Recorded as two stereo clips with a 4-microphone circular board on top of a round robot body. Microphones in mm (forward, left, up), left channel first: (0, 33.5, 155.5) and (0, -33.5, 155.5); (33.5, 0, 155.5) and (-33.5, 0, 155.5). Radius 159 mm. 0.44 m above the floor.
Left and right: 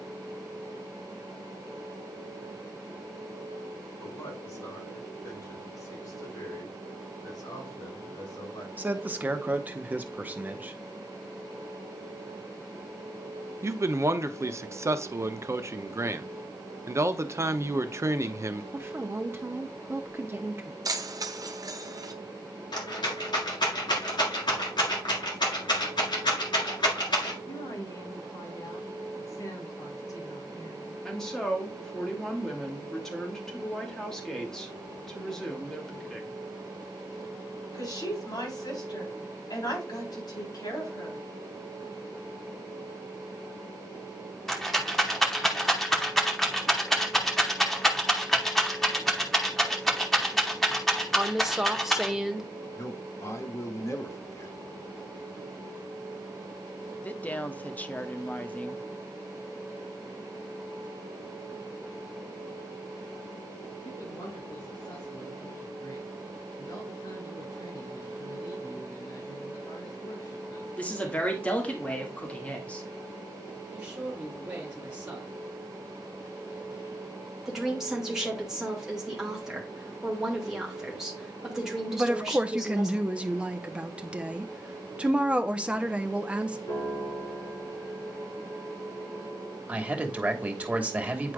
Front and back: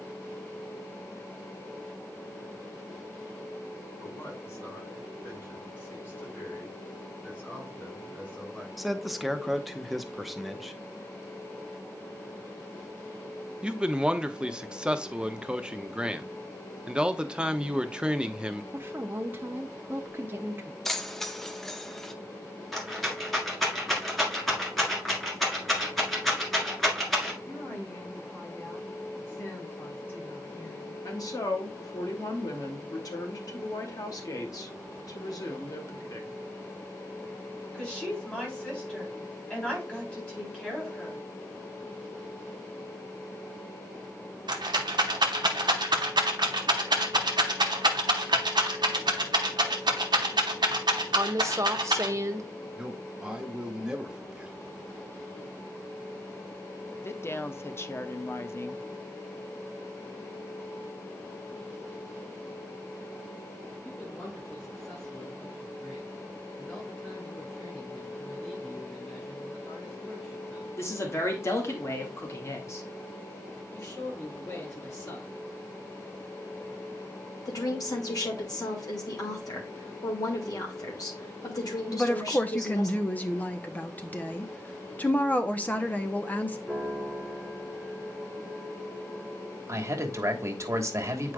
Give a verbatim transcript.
Said the Scarecrow to his personage. You've been wonderfully successful in coaching Grant, and all the time you were training him. Well, for a long time, Hope could get into it. And so, forty-one women returned to the White House gates to resume their picketing. Because she's my sister, and I've got to take care of her. On the soft sand. No, I will never forget. Sit down, said Sheridan, rising. This is a very delicate way of cooking eggs. You showed me the way to my son. The Dream Censorship itself is the author, or one of the authors, of the Dream Distortion. But of course you can do as you like about today. Tomorrow or Saturday will answer. I headed directly towards the heavy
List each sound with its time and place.
4.0 s a man speaking: 45° left, 5 m; by 8.7 s 75° left, 6.5 m
8.8 s a man speaking: 90° right, 1.1 m
13.6 s a man speaking: 110° right, 0.9 m
18.7 s a woman speaking: 130° right, 1.0 m
20.9 s keys jangling: 85° right, 0.8 m
22.7 s a rattle: 90° left, 1.6 m
27.5 s a woman speaking: 55° left, 5.5 m
31.1 s a woman speaking: 5° left, 2.5 m
37.7 s a woman speaking: 75° left, 4 m
44.5 s a rattle: 175° left, 0.9 m
51.1 s a woman speaking: 170° right, 1.3 m
52.8 s a man speaking: 105° left, 1.8 m
57.0 s a woman speaking: 30° left, 1.0 m
63.8 s a man speaking: 85° left, 5 m
70.8 s a man speaking: 25° left, 1.8 m
73.7 s a man speaking: 25° right, 2.5 m
77.5 s a woman speaking: 10° right, 2 m
81.9 s a woman speaking: 35° right, 1.0 m
86.7 s a piano: 80° left, 5.5 m
89.7 s a man speaking: 155° right, 1.6 m